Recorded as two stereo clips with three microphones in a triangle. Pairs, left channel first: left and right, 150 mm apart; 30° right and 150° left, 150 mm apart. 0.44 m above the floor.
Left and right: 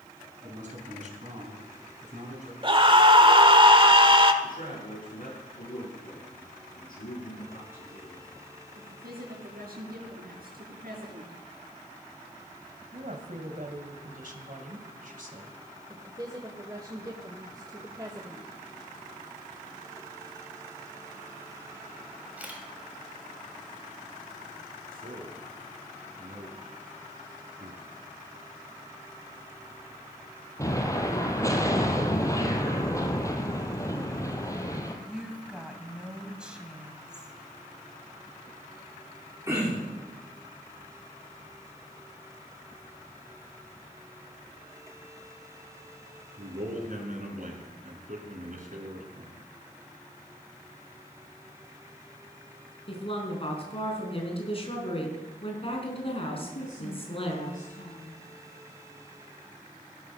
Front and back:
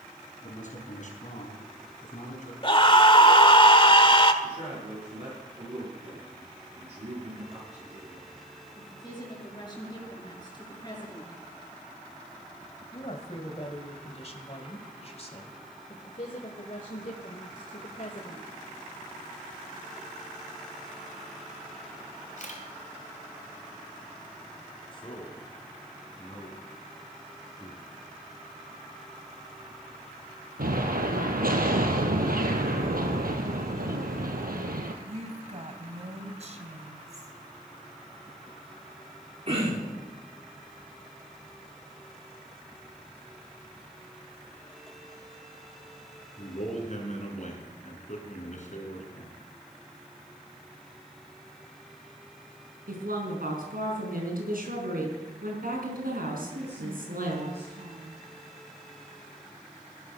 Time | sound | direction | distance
0.4 | a man speaking | 60° right | 4 m
2.6 | a scream | 60° right | 1.5 m
4.4 | a man speaking | 110° left | 7.5 m
8.8 | a woman speaking | 90° right | 5.5 m
12.9 | a woman speaking | 70° right | 1.9 m
15.9 | a woman speaking | 30° right | 1.4 m
22.4 | a camera shutter | 10° right | 2.5 m
24.9 | a man speaking | 85° right | 3.5 m
30.6 | an explosion | 160° left | 2.0 m
35.0 | a woman speaking | 175° right | 2.5 m
39.5 | throat clearing | 160° right | 6.5 m
46.4 | a man speaking | 65° right | 4 m
52.9 | a woman speaking | 140° left | 4 m
56.5 | a woman speaking | 110° left | 3 m